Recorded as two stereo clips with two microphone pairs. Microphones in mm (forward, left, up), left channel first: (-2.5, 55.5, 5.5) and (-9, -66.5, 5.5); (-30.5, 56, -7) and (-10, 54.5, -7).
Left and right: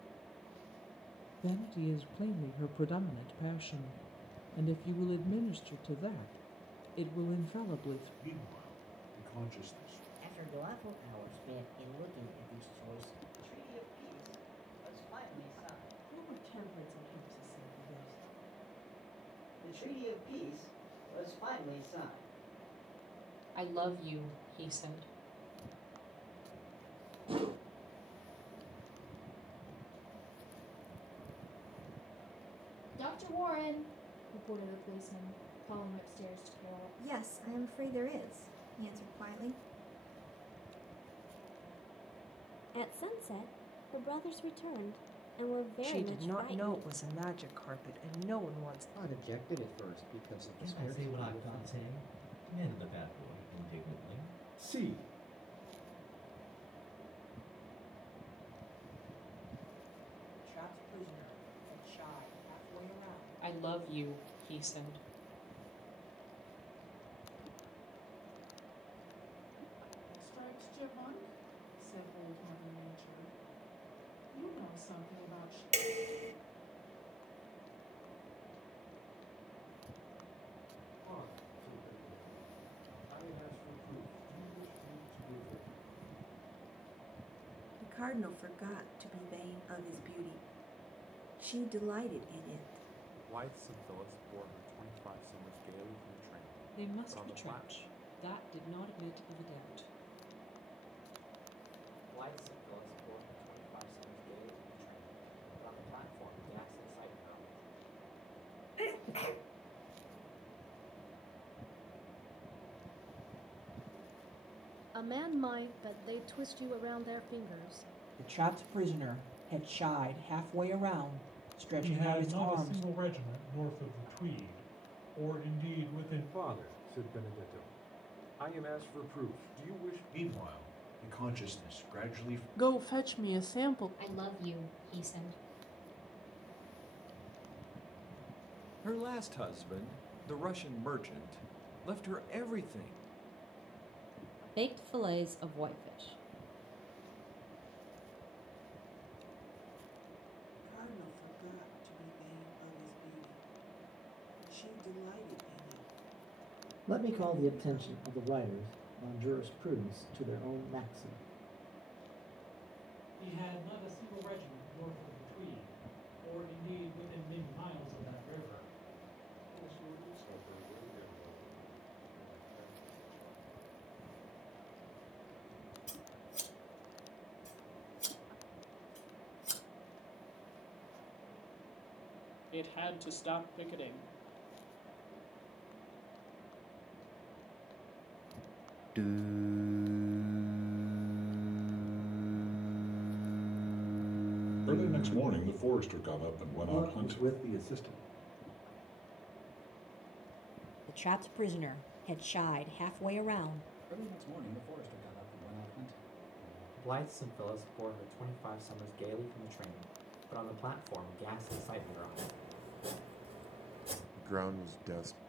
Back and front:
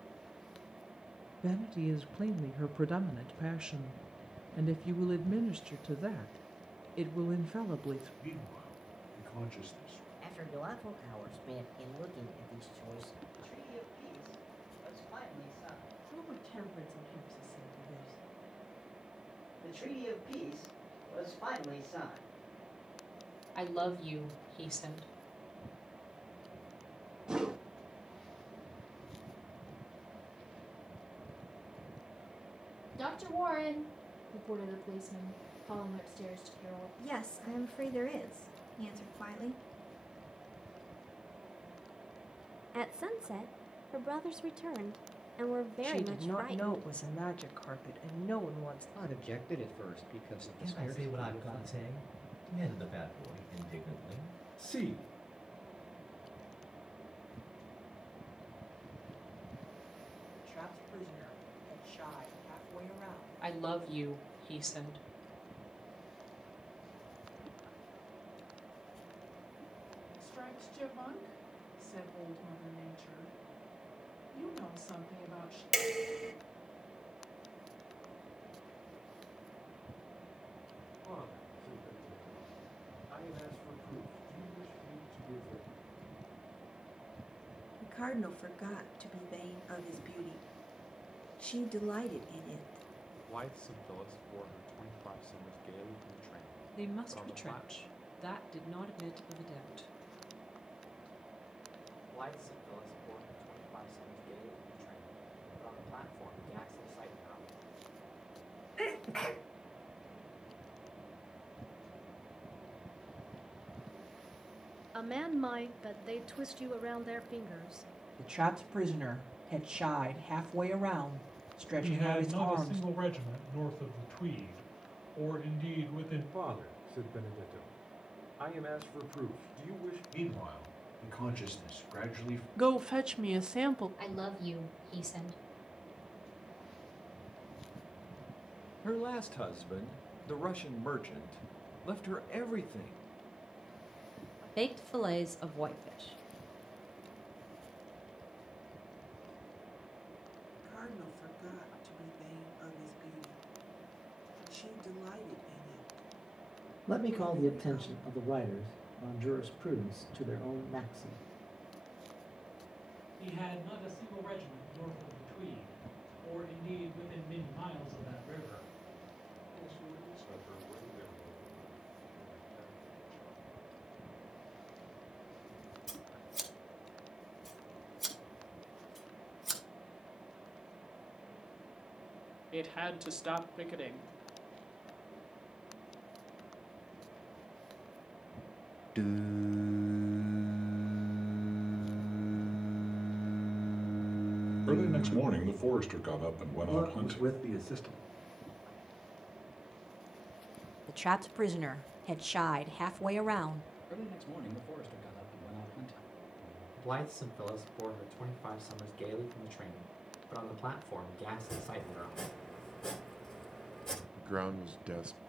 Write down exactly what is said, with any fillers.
Vanity is plainly her predominant passion, and if you will administer to that, it will infallibly... Meanwhile, in consciousness. After delightful hours spent in looking at these choice... Treaty of peace, but slightly signed. What were temperance and peace this? The Treaty of Peace was finally signed. I love you, he said. Doctor Warren, reported the policeman, following upstairs to Carol. Yes, I am afraid there is, he answered quietly. At sunset, her brothers returned, and were very she much frightened. She did not know it was a magic carpet, and no one wants... I objected at first because of the Can I say what I've got to say? demanded the fat boy indignantly. See. Trapped prisoner and shy halfway around. I love you, he said. Striped chipmunk, said Old Mother Nature. You know something about sh- Ah, I have asked for proof. Do you wish me to give it? The cardinal forgot to be vain of his beauty. She delighted in it. Wives of Phyllis bore her twenty-five summers gaily from the train. They must retrench. That did not admit of a doubt. Wives of Phyllis bore her twenty-five summers gaily from the train. But on the platform, the access site found. A man might, but they twist you around their fingers. The trapped prisoner had shied halfway around, stretching out his arms. Not a single regiment north of the Tweed, or indeed within... Father, said Benedetto, I am asked for proof. Do you wish... Meanwhile, the consciousness gradually... Go fetch me a sample. I love you, he said. Her last husband, the Russian merchant, left her everything. Baked fillets of whitefish. The cardinal forgot to be vain of his beauty. She delighted in it. Let me call the attention of the writers on jurisprudence to their own maxim. He had not a single regiment north of the Tweed, or indeed within many miles of that river. It had to stop picketing. Do. Early next morning, the forester got up and went out hunting. With the assistant. The trapped prisoner had shied halfway around. Early next morning, the forester got up and went out hunting. Blythe and Phyllis bore her twenty-five summers gaily from the train, but on the platform, gas and sight were on. The ground was dust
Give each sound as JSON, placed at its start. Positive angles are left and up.
{"t": 1.4, "sound": "a woman speaking", "azimuth_deg": 50, "distance_m": 0.5}
{"t": 8.2, "sound": "a man speaking", "azimuth_deg": 150, "distance_m": 3.0}
{"t": 10.2, "sound": "a man speaking", "azimuth_deg": -100, "distance_m": 1.6}
{"t": 13.3, "sound": "a man speaking", "azimuth_deg": 170, "distance_m": 3.5}
{"t": 16.1, "sound": "a woman speaking", "azimuth_deg": 120, "distance_m": 3.0}
{"t": 19.6, "sound": "a man speaking", "azimuth_deg": 125, "distance_m": 5.0}
{"t": 23.6, "sound": "a woman speaking", "azimuth_deg": -145, "distance_m": 2.5}
{"t": 27.3, "sound": "a whoosh", "azimuth_deg": -55, "distance_m": 1.0}
{"t": 33.0, "sound": "a woman speaking", "azimuth_deg": 100, "distance_m": 1.7}
{"t": 37.0, "sound": "a woman speaking", "azimuth_deg": -160, "distance_m": 2.0}
{"t": 42.7, "sound": "a woman speaking", "azimuth_deg": 50, "distance_m": 0.7}
{"t": 45.8, "sound": "a woman speaking", "azimuth_deg": 175, "distance_m": 1.0}
{"t": 49.0, "sound": "a man speaking", "azimuth_deg": 145, "distance_m": 1.2}
{"t": 50.6, "sound": "a man speaking", "azimuth_deg": 110, "distance_m": 7.0}
{"t": 54.6, "sound": "a man speaking", "azimuth_deg": -135, "distance_m": 1.1}
{"t": 60.4, "sound": "a woman speaking", "azimuth_deg": 135, "distance_m": 3.0}
{"t": 63.4, "sound": "a woman speaking", "azimuth_deg": 110, "distance_m": 1.9}
{"t": 70.2, "sound": "a woman speaking", "azimuth_deg": 140, "distance_m": 4.0}
{"t": 75.7, "sound": "dishes clattering", "azimuth_deg": -85, "distance_m": 1.2}
{"t": 81.0, "sound": "a man speaking", "azimuth_deg": 125, "distance_m": 7.0}
{"t": 87.8, "sound": "a woman speaking", "azimuth_deg": -170, "distance_m": 1.4}
{"t": 93.3, "sound": "a man speaking", "azimuth_deg": -165, "distance_m": 0.9}
{"t": 96.8, "sound": "a woman speaking", "azimuth_deg": 115, "distance_m": 1.6}
{"t": 102.0, "sound": "a man speaking", "azimuth_deg": 130, "distance_m": 4.0}
{"t": 108.8, "sound": "a sneeze", "azimuth_deg": 120, "distance_m": 1.5}
{"t": 114.9, "sound": "a woman speaking", "azimuth_deg": -50, "distance_m": 0.6}
{"t": 118.2, "sound": "a woman speaking", "azimuth_deg": -60, "distance_m": 1.0}
{"t": 121.8, "sound": "a man speaking", "azimuth_deg": 150, "distance_m": 4.5}
{"t": 126.3, "sound": "a man speaking", "azimuth_deg": -5, "distance_m": 1.4}
{"t": 130.1, "sound": "a man speaking", "azimuth_deg": 175, "distance_m": 3.0}
{"t": 132.6, "sound": "a woman speaking", "azimuth_deg": 40, "distance_m": 0.7}
{"t": 134.0, "sound": "a woman speaking", "azimuth_deg": 110, "distance_m": 4.0}
{"t": 138.8, "sound": "a man speaking", "azimuth_deg": 175, "distance_m": 1.1}
{"t": 144.6, "sound": "a woman speaking", "azimuth_deg": -115, "distance_m": 0.7}
{"t": 150.5, "sound": "a woman speaking", "azimuth_deg": 95, "distance_m": 3.0}
{"t": 156.9, "sound": "a man speaking", "azimuth_deg": -135, "distance_m": 1.5}
{"t": 163.2, "sound": "a man speaking", "azimuth_deg": 145, "distance_m": 4.0}
{"t": 169.5, "sound": "a man speaking", "azimuth_deg": 125, "distance_m": 5.5}
{"t": 175.9, "sound": "scissors", "azimuth_deg": 90, "distance_m": 1.7}
{"t": 182.5, "sound": "a woman speaking", "azimuth_deg": 55, "distance_m": 1.1}
{"t": 188.9, "sound": "singing", "azimuth_deg": -170, "distance_m": 0.6}
{"t": 194.7, "sound": "a man speaking", "azimuth_deg": 115, "distance_m": 2.0}
{"t": 196.7, "sound": "a man speaking", "azimuth_deg": 120, "distance_m": 4.5}
{"t": 200.9, "sound": "a woman speaking", "azimuth_deg": 80, "distance_m": 0.6}
{"t": 203.9, "sound": "a man speaking", "azimuth_deg": -160, "distance_m": 2.0}
{"t": 206.8, "sound": "a man speaking", "azimuth_deg": 150, "distance_m": 5.0}
{"t": 211.4, "sound": "chopping", "azimuth_deg": -130, "distance_m": 2.5}
{"t": 214.2, "sound": "a man speaking", "azimuth_deg": -30, "distance_m": 0.5}